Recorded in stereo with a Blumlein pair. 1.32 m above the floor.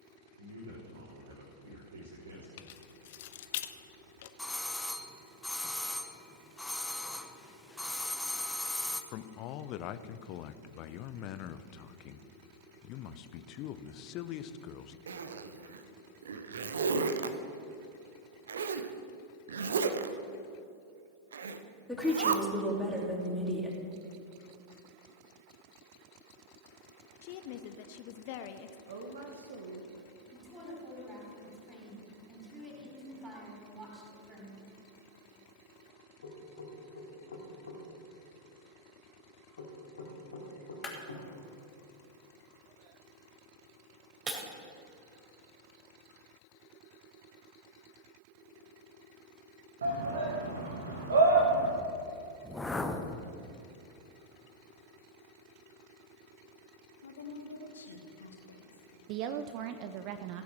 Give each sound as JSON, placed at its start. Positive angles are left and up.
{"t": 0.4, "sound": "a man speaking", "azimuth_deg": -70, "distance_m": 3.5}
{"t": 2.6, "sound": "keys jangling", "azimuth_deg": 55, "distance_m": 0.7}
{"t": 4.4, "sound": "a doorbell", "azimuth_deg": 5, "distance_m": 0.9}
{"t": 9.1, "sound": "a man speaking", "azimuth_deg": 40, "distance_m": 0.6}
{"t": 15.1, "sound": "a zipper", "azimuth_deg": -65, "distance_m": 0.8}
{"t": 21.9, "sound": "a woman speaking", "azimuth_deg": 0, "distance_m": 3.0}
{"t": 27.2, "sound": "a woman speaking", "azimuth_deg": 45, "distance_m": 0.6}
{"t": 28.9, "sound": "a woman speaking", "azimuth_deg": -60, "distance_m": 1.2}
{"t": 30.3, "sound": "a woman speaking", "azimuth_deg": -15, "distance_m": 5.0}
{"t": 36.2, "sound": "knocking", "azimuth_deg": 70, "distance_m": 2.0}
{"t": 40.8, "sound": "a clap", "azimuth_deg": 15, "distance_m": 2.5}
{"t": 44.3, "sound": "breaking glass", "azimuth_deg": -20, "distance_m": 2.5}
{"t": 49.8, "sound": "a shout", "azimuth_deg": -65, "distance_m": 1.3}
{"t": 52.4, "sound": "a whoosh", "azimuth_deg": 10, "distance_m": 1.0}
{"t": 57.0, "sound": "a woman speaking", "azimuth_deg": 70, "distance_m": 0.9}
{"t": 59.1, "sound": "a woman speaking", "azimuth_deg": -45, "distance_m": 0.5}